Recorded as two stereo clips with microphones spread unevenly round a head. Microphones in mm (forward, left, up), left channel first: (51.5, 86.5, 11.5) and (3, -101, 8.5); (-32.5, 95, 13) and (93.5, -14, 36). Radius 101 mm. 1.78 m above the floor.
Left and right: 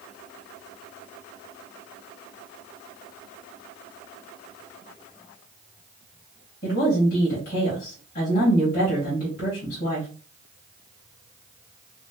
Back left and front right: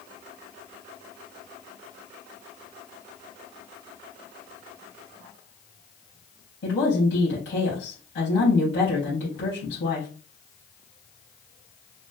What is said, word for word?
It was indeed a chaos, as none knew better than did Bertram's wife.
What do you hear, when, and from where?
6.6 s a woman speaking: 125° left, 2 m